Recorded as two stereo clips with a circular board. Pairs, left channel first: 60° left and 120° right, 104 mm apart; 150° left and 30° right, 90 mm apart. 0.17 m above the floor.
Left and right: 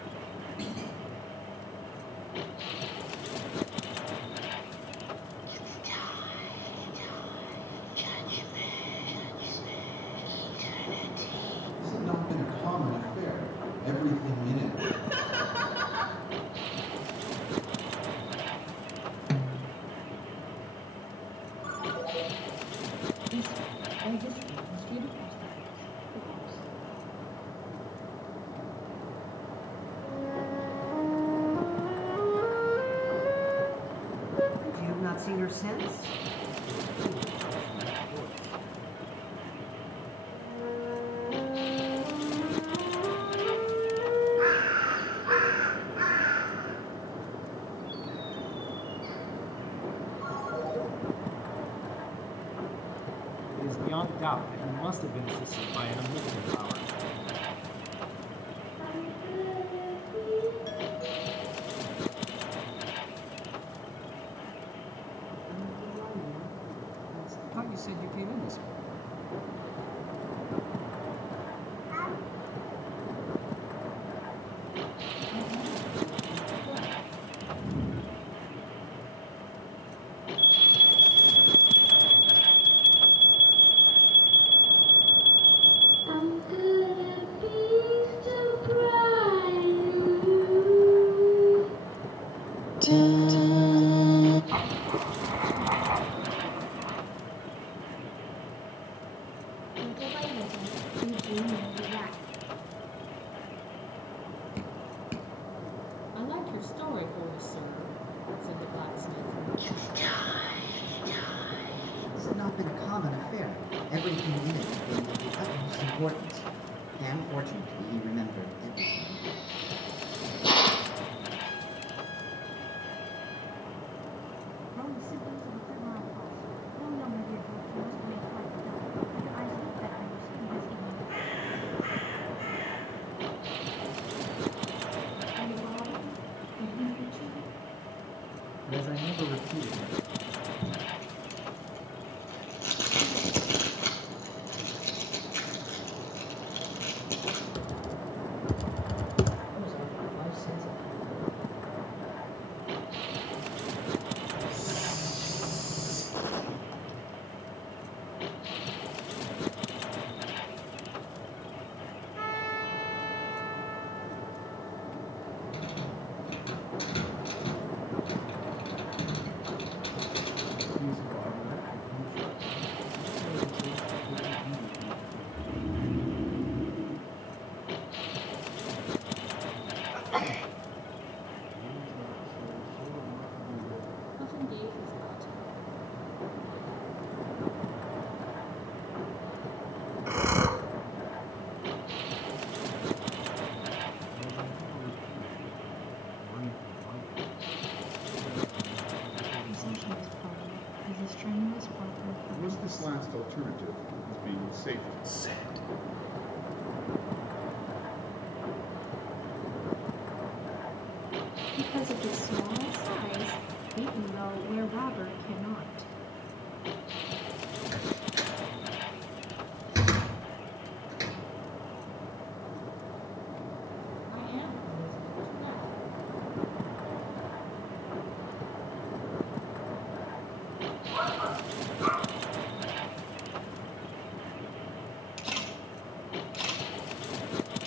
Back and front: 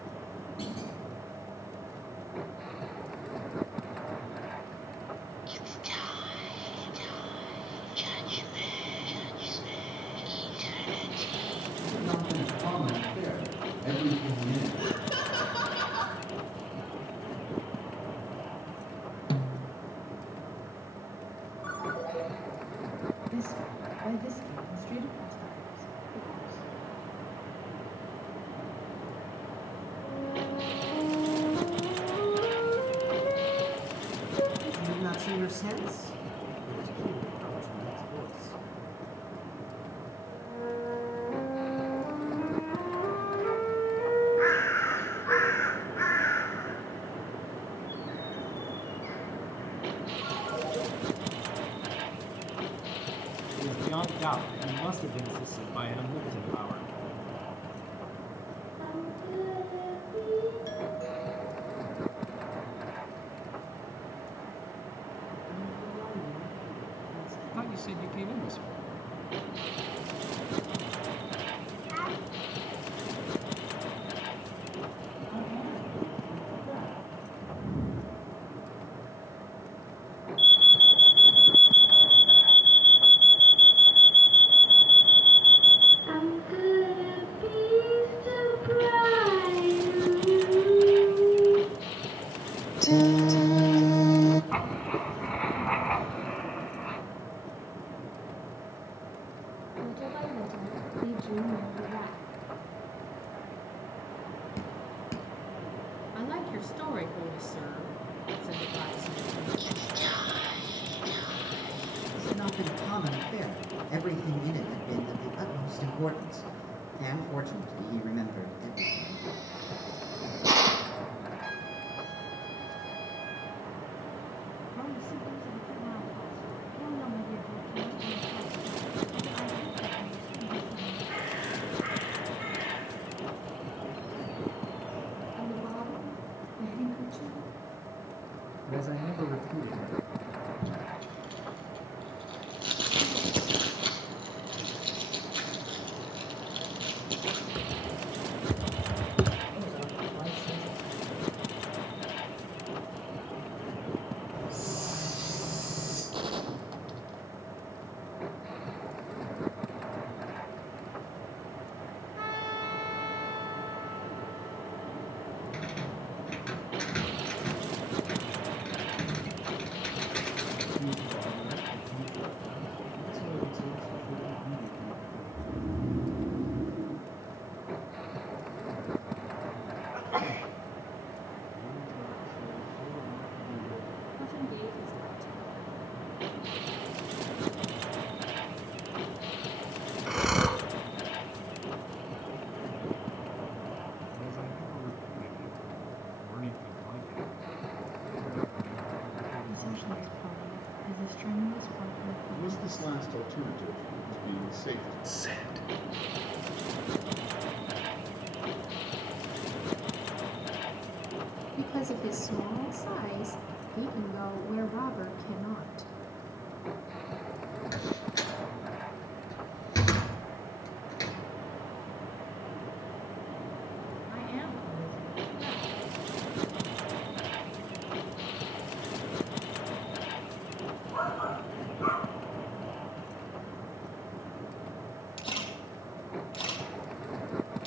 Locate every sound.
0.6 s a clunk: 160° left, 4 m
5.5 s whispering: 40° left, 1.1 m
11.8 s a man speaking: 50° left, 5.5 m
14.8 s laughter: 170° left, 3.5 m
19.3 s a snare drum: 155° left, 0.8 m
21.6 s a ringtone: 80° left, 1.9 m
23.3 s a woman speaking: 90° right, 2.5 m
30.0 s a flute: 140° left, 1.3 m
34.6 s a man speaking: 5° left, 2.0 m
40.3 s a flute: 80° left, 3.5 m
44.4 s a bird: 155° right, 0.6 m
50.2 s a ringtone: 95° left, 5 m
53.6 s a man speaking: 110° left, 1.1 m
58.8 s singing: 5° left, 5.5 m
60.7 s a doorbell: 105° left, 3 m
65.5 s a woman speaking: 85° right, 1.8 m
67.5 s a man speaking: 140° right, 1.1 m
71.9 s a child speaking: 110° right, 1.3 m
75.3 s a woman speaking: 70° left, 6.5 m
77.4 s a whoosh: 120° left, 4 m
80.4 s an alarm: 135° right, 1.5 m
86.1 s singing: 100° right, 1.4 m
92.8 s singing: 95° left, 0.6 m
94.5 s writing: 135° right, 1.3 m
99.8 s a woman speaking: 35° right, 3 m
104.6 s dripping: straight behind, 1.3 m
106.2 s a woman speaking: 70° left, 2.0 m
109.6 s whispering: 5° right, 1.9 m
112.2 s a man speaking: 105° left, 2.5 m
118.8 s a drill: 20° left, 1.7 m
121.4 s a trumpet: 65° left, 9 m
124.8 s a woman speaking: 160° right, 1.1 m
131.1 s a bird: 45° left, 7 m
135.4 s a woman speaking: 60° left, 3.5 m
138.7 s a man speaking: straight ahead, 2 m
140.6 s tape being pulled: 5° right, 2.5 m
147.6 s typing on a keyboard: 40° left, 0.5 m
149.5 s a man speaking: 15° left, 4.5 m
154.3 s a hiss: 45° left, 5.5 m
156.1 s a gunshot: 10° right, 0.8 m
162.2 s a trumpet: 5° left, 3 m
165.5 s a rattle: 70° left, 1.4 m
170.8 s a man speaking: 95° left, 3 m
175.3 s snoring: 20° right, 4 m
179.9 s a sneeze: 25° right, 1.1 m
181.6 s a man speaking: 90° right, 2.5 m
184.2 s a woman speaking: 80° right, 2 m
190.1 s breathing: 110° right, 0.7 m
194.2 s a man speaking: 75° left, 1.4 m
199.5 s a woman speaking: 55° right, 1.2 m
202.3 s a man speaking: 175° left, 2.5 m
205.0 s whispering: 55° left, 2 m
211.6 s a woman speaking: 120° left, 1.6 m
217.7 s a door slam: 170° right, 1.8 m
224.1 s a woman speaking: 80° left, 2 m
230.9 s a shout: 165° left, 1.2 m
235.2 s a camera shutter: 155° left, 3.5 m